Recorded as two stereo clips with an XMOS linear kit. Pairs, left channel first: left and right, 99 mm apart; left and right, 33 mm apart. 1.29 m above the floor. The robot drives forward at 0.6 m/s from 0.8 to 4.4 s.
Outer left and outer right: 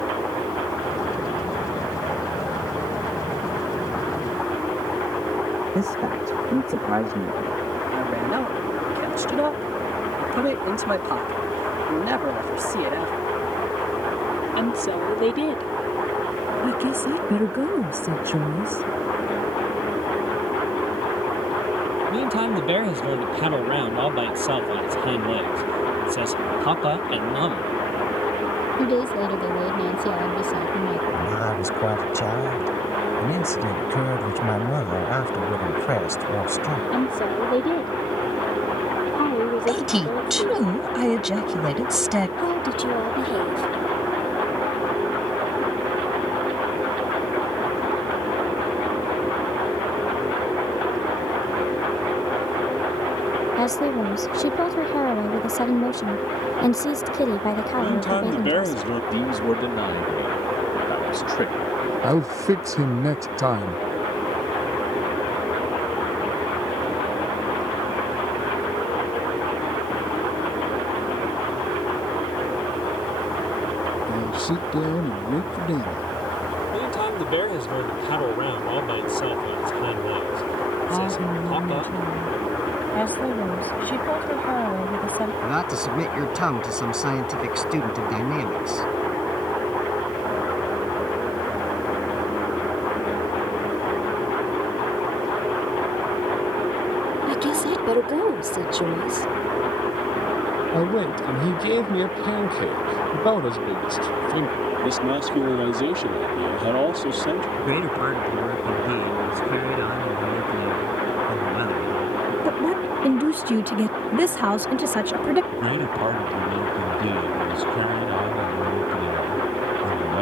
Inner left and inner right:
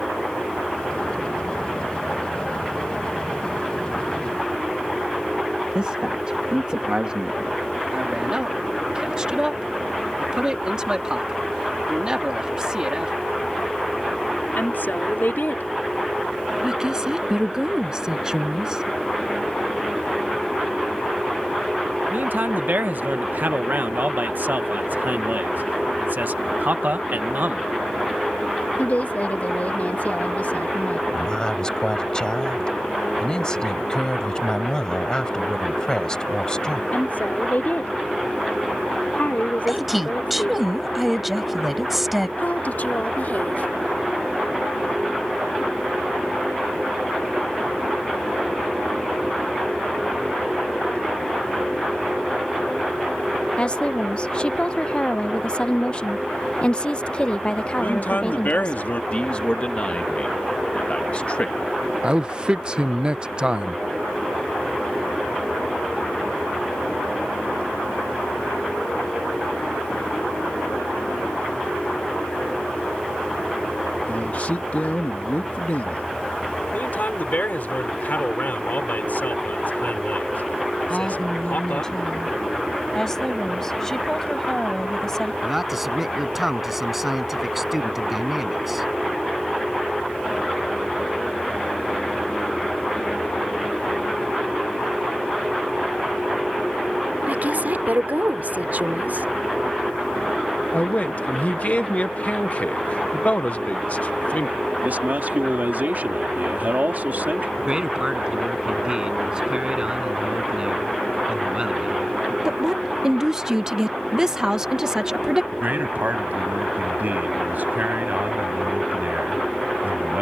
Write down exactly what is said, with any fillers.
This fact didn't surprise me. I ran out, catched it up, and put it into my pocket, and never let her see it ever. And so they did. I guess I'd better go, said Charles. Meantime, the bear has learned to paddle around all by itself on its hind legs. It says Papa and Mama. Two days later, they laid Nancy out beside the maple. When I was quite a child, an incident occurred which my mother, afterward impressed, was struck. And so they did. eighty-two, I ejaculated, stag. How did you all behave? As they rose, she pulled her hair away with a sudden motion and seized Kitty by the collar of her bathing dress. These were denied me, and I was tricked. I'll fix him next time. I'll sit down and wait for dinner. Meantime, the bear has learned to paddle around all by itself on its hind legs. It says Papa. As they rose, she pulled her hair away with a sudden... You ought to submit your tongue to some scientific student of dynamics. I guess I'd better go, said Joyce. I went, and he gave me a pancake, about as big as a finger. This masculinization idea had also sent... The greater part of the work, indeed, was carried on in the open air, in the weather. But what induced you to get this house into such a predicament? The greater part of the work, indeed, was carried on in the open air.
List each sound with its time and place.
5.8 s a man speaking: 30° right (ahead or behind)
7.9 s a man speaking: 25° right (ahead or behind)
14.6 s a woman speaking: 85° left
16.6 s a woman speaking: 20° right (ahead or behind)
22.1 s a man speaking: 70° right (ahead or behind)
28.8 s a woman speaking: 55° left (ahead or behind)
31.1 s a woman speaking: 25° left (ahead or behind)
36.9 s a woman speaking: 60° left (ahead or behind)
39.7 s a woman speaking: 5° right (ahead or behind)
42.4 s a woman speaking: 60° left (ahead or behind)
53.6 s a woman speaking: 35° left (ahead or behind)
57.8 s a man speaking: 65° left (ahead or behind)
59.1 s a man speaking: 40° left (ahead or behind)
62.0 s a man speaking: 30° right (ahead or behind)
74.1 s a man speaking: 55° left (ahead or behind)
76.7 s a man speaking: 65° left (ahead or behind)
80.9 s a woman speaking: 20° left (ahead or behind)
83.0 s a woman speaking: 15° left (ahead or behind)
85.4 s a man speaking: 5° right (ahead or behind)
97.3 s a woman speaking: 65° right (ahead or behind)
100.7 s a man speaking: 50° left (ahead or behind)
104.8 s a man speaking: 60° right (ahead or behind)
107.6 s a man speaking: 25° right (ahead or behind)
112.5 s a woman speaking: 20° right (ahead or behind)
115.5 s a man speaking: 65° right (ahead or behind)